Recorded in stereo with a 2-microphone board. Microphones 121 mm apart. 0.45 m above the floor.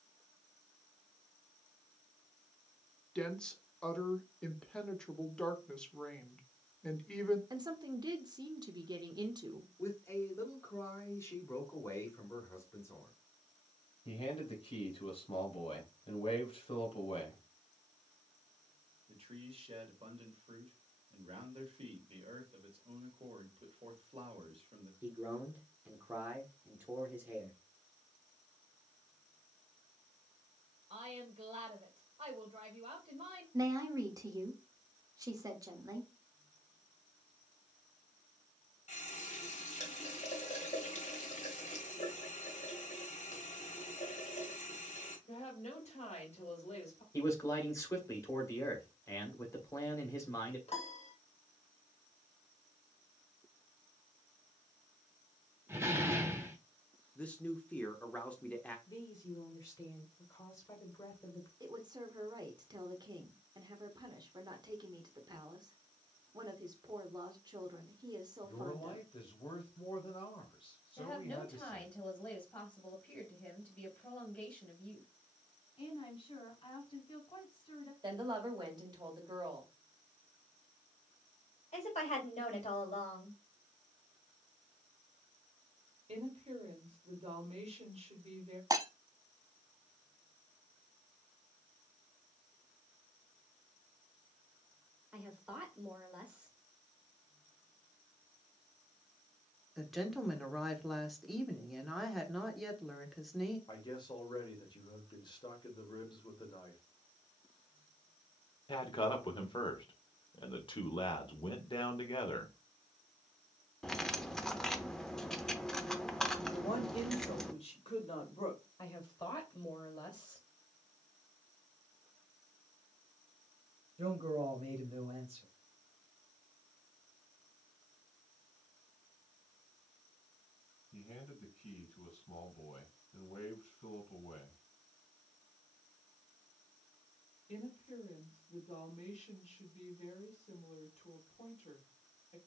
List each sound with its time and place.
3.1 s a woman speaking: 5° left (ahead or behind), 0.9 m
7.5 s a woman speaking: 35° right (ahead or behind), 0.8 m
9.8 s a man speaking: 20° left (ahead or behind), 1.3 m
14.1 s a man speaking: 50° left (ahead or behind), 1.9 m
19.1 s a man speaking: 50° right (ahead or behind), 1.7 m
25.0 s a man speaking: 10° right (ahead or behind), 1.0 m
30.9 s a woman speaking: 50° right (ahead or behind), 1.5 m
33.5 s a woman speaking: 25° right (ahead or behind), 1.1 m
38.9 s a running tap: 70° left (ahead or behind), 1.5 m
45.3 s a woman speaking: 60° left (ahead or behind), 2 m
47.1 s a man speaking: 25° left (ahead or behind), 1.6 m
50.7 s a piano: 55° left (ahead or behind), 1.3 m
55.7 s a door slam: 20° right (ahead or behind), 1.0 m
57.1 s a man speaking: 10° left (ahead or behind), 0.8 m
58.9 s a woman speaking: 25° left (ahead or behind), 2.5 m
61.6 s a woman speaking: 30° right (ahead or behind), 1.1 m
68.4 s a man speaking: 45° left (ahead or behind), 1.7 m
71.0 s a woman speaking: 20° left (ahead or behind), 1.8 m
75.8 s a woman speaking: 45° left (ahead or behind), 1.8 m
78.0 s a woman speaking: 35° right (ahead or behind), 2 m
81.7 s a woman speaking: 60° left (ahead or behind), 2.5 m
86.1 s a woman speaking: 55° right (ahead or behind), 1.9 m
88.7 s breaking glass: 30° right (ahead or behind), 0.8 m
95.1 s a woman speaking: 10° right (ahead or behind), 1.7 m
99.8 s a woman speaking: centre (ahead or behind), 1.0 m
103.7 s a man speaking: 35° left (ahead or behind), 1.4 m
108.7 s a man speaking: 40° left (ahead or behind), 1.0 m
113.8 s cutlery clinking: 5° left (ahead or behind), 0.6 m
116.5 s a woman speaking: 55° left (ahead or behind), 2 m
118.8 s a woman speaking: 35° left (ahead or behind), 2.5 m
124.0 s a man speaking: 50° right (ahead or behind), 1.4 m
130.9 s a man speaking: 65° left (ahead or behind), 2.5 m
137.5 s a woman speaking: 65° left (ahead or behind), 1.8 m